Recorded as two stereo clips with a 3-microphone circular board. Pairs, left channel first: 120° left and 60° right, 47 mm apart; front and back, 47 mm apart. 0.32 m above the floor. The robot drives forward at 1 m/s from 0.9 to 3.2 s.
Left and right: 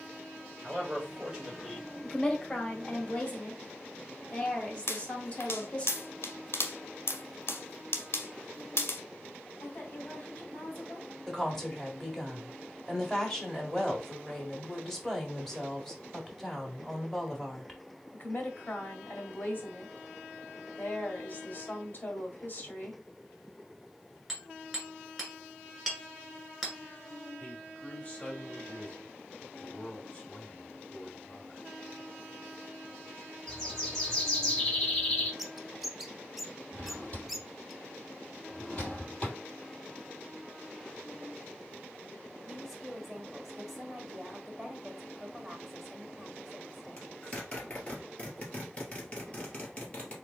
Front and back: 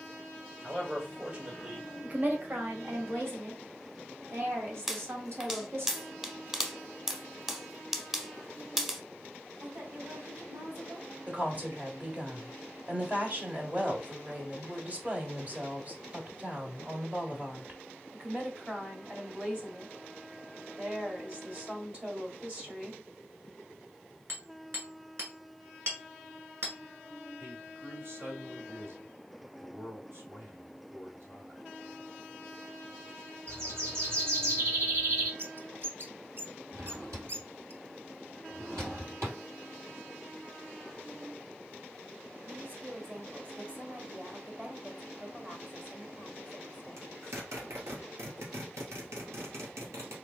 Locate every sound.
0.6 s a man speaking: 90° right, 1.5 m; by 1.9 s 140° right, 1.8 m
2.0 s a woman speaking: 170° right, 1.1 m; by 5.9 s 175° right, 1.9 m
4.9 s a pop: 100° left, 0.7 m
9.6 s a woman speaking: 170° left, 2.5 m
11.3 s a woman speaking: 160° right, 1.3 m
18.1 s a woman speaking: 140° left, 1.4 m
24.3 s hammering: 145° right, 1.8 m
27.4 s a man speaking: 175° left, 1.6 m
33.5 s a bird: 165° right, 2.5 m
35.4 s a bird: 145° right, 0.6 m
36.7 s a drawer: 170° right, 3 m
42.4 s a woman speaking: 145° right, 1.3 m
47.0 s a zipper: 175° right, 1.8 m